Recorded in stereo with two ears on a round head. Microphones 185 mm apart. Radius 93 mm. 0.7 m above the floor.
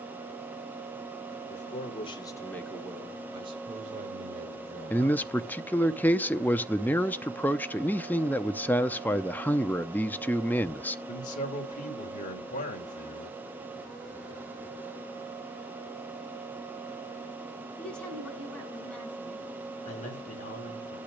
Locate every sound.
1.5 s a man speaking: 40° left (ahead or behind), 2.5 m; by 5.2 s 55° right (ahead or behind), 3.5 m
4.9 s a man speaking: 10° left (ahead or behind), 0.6 m
11.1 s a man speaking: 40° left (ahead or behind), 3 m
17.8 s a woman speaking: 5° left (ahead or behind), 7 m
19.9 s a man speaking: 35° left (ahead or behind), 6.5 m